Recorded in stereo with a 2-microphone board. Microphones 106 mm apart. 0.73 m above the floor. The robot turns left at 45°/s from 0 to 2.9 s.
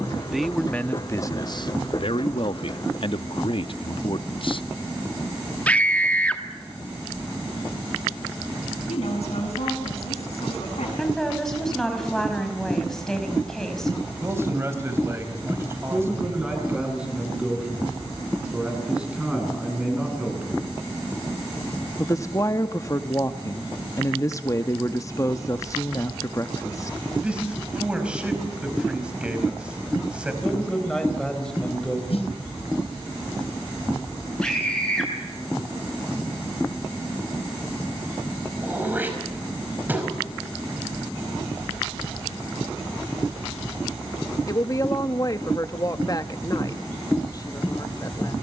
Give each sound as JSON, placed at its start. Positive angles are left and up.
{"t": 0.3, "sound": "a man speaking", "azimuth_deg": -175, "distance_m": 0.8}
{"t": 5.7, "sound": "a scream", "side_deg": 15, "distance_m": 1.4}
{"t": 8.9, "sound": "a woman speaking", "side_deg": 80, "distance_m": 7.5}
{"t": 11.0, "sound": "a woman speaking", "side_deg": 5, "distance_m": 4.0}
{"t": 14.2, "sound": "a man speaking", "side_deg": -25, "distance_m": 4.0}
{"t": 15.9, "sound": "a man speaking", "side_deg": -10, "distance_m": 8.0}
{"t": 22.0, "sound": "a woman speaking", "side_deg": 30, "distance_m": 0.7}
{"t": 27.2, "sound": "a man speaking", "side_deg": -10, "distance_m": 4.0}
{"t": 30.4, "sound": "a man speaking", "side_deg": 5, "distance_m": 4.5}
{"t": 32.1, "sound": "a snare drum", "side_deg": 70, "distance_m": 3.0}
{"t": 34.4, "sound": "a scream", "side_deg": 10, "distance_m": 9.0}
{"t": 38.6, "sound": "throat clearing", "side_deg": -20, "distance_m": 5.0}
{"t": 44.5, "sound": "a woman speaking", "side_deg": 35, "distance_m": 0.8}